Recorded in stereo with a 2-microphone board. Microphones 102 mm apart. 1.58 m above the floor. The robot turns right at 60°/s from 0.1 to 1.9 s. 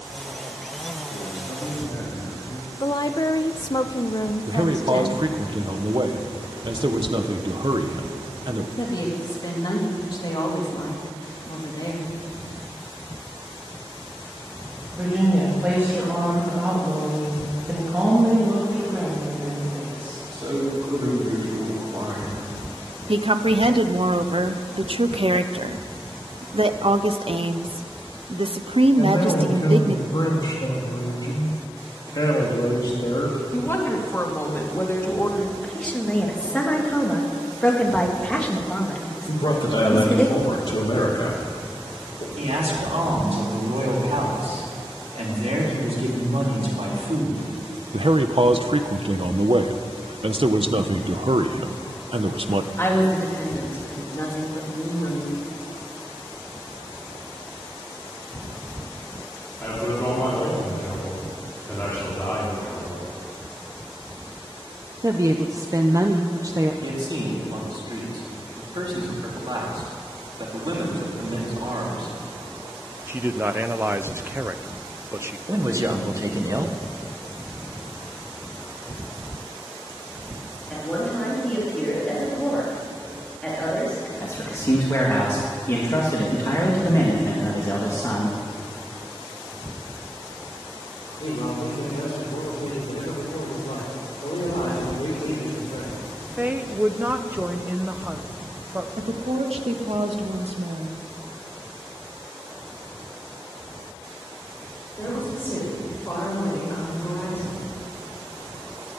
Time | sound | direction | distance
1.1 | a man speaking | 115° left | 4 m
2.8 | a woman speaking | 40° left (ahead or behind) | 0.8 m
4.5 | a man speaking | 50° right (ahead or behind) | 1.3 m
8.8 | a woman speaking | 45° left (ahead or behind) | 3 m
14.9 | a woman speaking | 20° right (ahead or behind) | 3 m
20.3 | a man speaking | 40° right (ahead or behind) | 4 m
23.1 | a woman speaking | 65° right (ahead or behind) | 0.8 m
29.0 | a man speaking | 45° left (ahead or behind) | 2.5 m
33.5 | a woman speaking | 25° left (ahead or behind) | 2.5 m
35.6 | a woman speaking | 15° left (ahead or behind) | 2.5 m
39.3 | a man speaking | 50° left (ahead or behind) | 2.5 m
42.4 | a man speaking | 80° right | 4 m
47.9 | a man speaking | 60° right (ahead or behind) | 0.9 m
52.8 | a woman speaking | 25° left (ahead or behind) | 3 m
59.6 | a man speaking | 20° left (ahead or behind) | 5 m
65.0 | a woman speaking | 35° right (ahead or behind) | 0.7 m
66.8 | a man speaking | 50° right (ahead or behind) | 4 m
73.1 | a man speaking | 20° right (ahead or behind) | 0.6 m
75.5 | a man speaking | 30° right (ahead or behind) | 1.5 m
80.7 | a woman speaking | 10° left (ahead or behind) | 3.5 m
84.2 | a man speaking | 30° left (ahead or behind) | 2 m
91.2 | a man speaking | 65° left (ahead or behind) | 4.5 m
96.4 | a woman speaking | 15° right (ahead or behind) | 1.0 m
99.0 | a woman speaking | 75° right (ahead or behind) | 1.5 m
105.0 | a woman speaking | 20° left (ahead or behind) | 7.5 m